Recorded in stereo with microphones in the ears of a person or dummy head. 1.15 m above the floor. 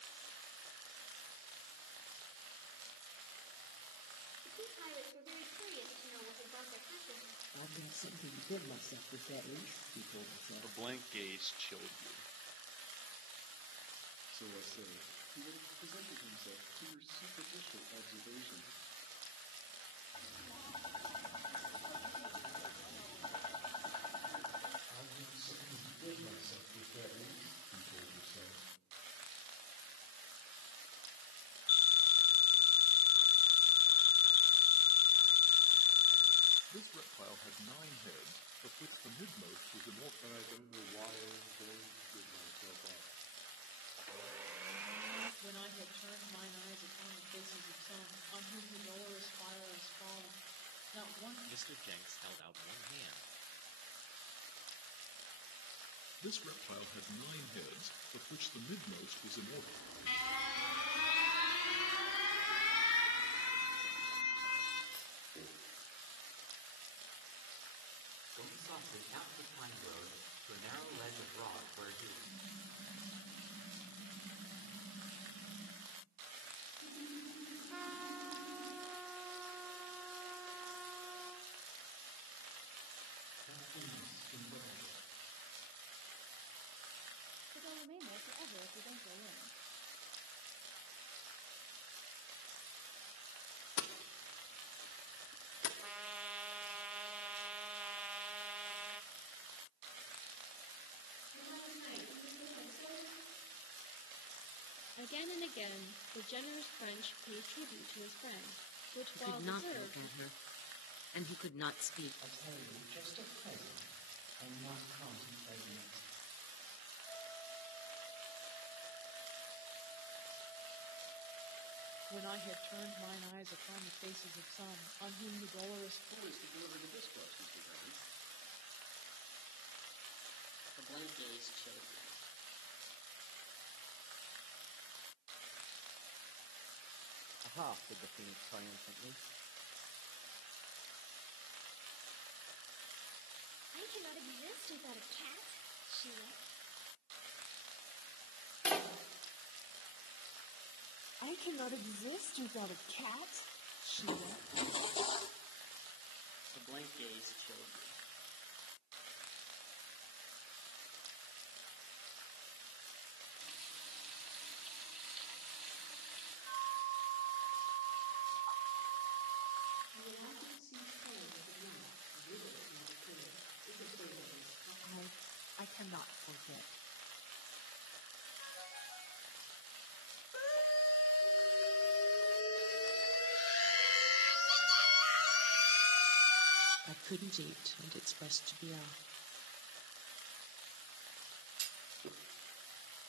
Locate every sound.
4.5 s a woman speaking: 25° right (ahead or behind), 4 m
7.5 s a man speaking: 35° left (ahead or behind), 1.1 m
10.6 s a man speaking: 5° right (ahead or behind), 0.6 m
14.3 s a man speaking: 30° right (ahead or behind), 2.5 m
20.1 s tapping: 25° left (ahead or behind), 0.9 m
24.9 s a man speaking: 25° left (ahead or behind), 4.5 m
31.7 s a phone ringing: 40° left (ahead or behind), 0.6 m
36.7 s a man speaking: 15° left (ahead or behind), 0.7 m
40.2 s a man speaking: 5° right (ahead or behind), 2.5 m
44.0 s a blender: 10° right (ahead or behind), 0.8 m
45.4 s a woman speaking: 5° left (ahead or behind), 2.5 m
51.5 s a man speaking: 50° right (ahead or behind), 1.0 m
56.2 s a man speaking: 65° left (ahead or behind), 0.9 m
59.6 s an alarm: 75° left (ahead or behind), 3.5 m
64.9 s a clunk: 20° left (ahead or behind), 9.5 m
68.4 s a man speaking: 85° right, 4 m
72.2 s typing on a keyboard: 70° left (ahead or behind), 8 m
77.7 s a trumpet: 5° right (ahead or behind), 1.2 m
83.5 s a man speaking: 50° left (ahead or behind), 4 m
87.5 s a woman speaking: 30° right (ahead or behind), 1.0 m
93.8 s hammering: 70° left (ahead or behind), 1.6 m
95.8 s a trumpet: 10° right (ahead or behind), 0.7 m
101.3 s a woman speaking: 65° left (ahead or behind), 9.5 m
105.0 s a woman speaking: 35° left (ahead or behind), 0.7 m
109.2 s a woman speaking: 65° left (ahead or behind), 0.5 m
112.2 s a woman speaking: 25° right (ahead or behind), 7 m
117.0 s a flute: 15° left (ahead or behind), 0.8 m
122.1 s a woman speaking: 15° right (ahead or behind), 0.8 m
126.1 s a man speaking: 75° right (ahead or behind), 1.9 m
130.8 s a man speaking: 25° left (ahead or behind), 2.5 m
137.4 s a man speaking: 40° right (ahead or behind), 0.7 m
143.7 s a woman speaking: 35° right (ahead or behind), 1.4 m
148.6 s a door slam: 5° left (ahead or behind), 1.8 m
151.2 s a woman speaking: 30° left (ahead or behind), 0.6 m
154.0 s crushing: 25° left (ahead or behind), 1.0 m
156.6 s a man speaking: 10° left (ahead or behind), 1.8 m
163.4 s a running tap: centre (ahead or behind), 4.5 m
166.5 s a flute: 60° right (ahead or behind), 1.8 m
169.9 s a woman speaking: 55° left (ahead or behind), 2.5 m
174.8 s a woman speaking: 50° left (ahead or behind), 0.5 m
178.4 s a ringtone: 40° left (ahead or behind), 5 m
180.3 s a scream: 65° left (ahead or behind), 1.7 m
186.9 s a woman speaking: 20° right (ahead or behind), 0.8 m
191.6 s a clunk: 55° right (ahead or behind), 1.3 m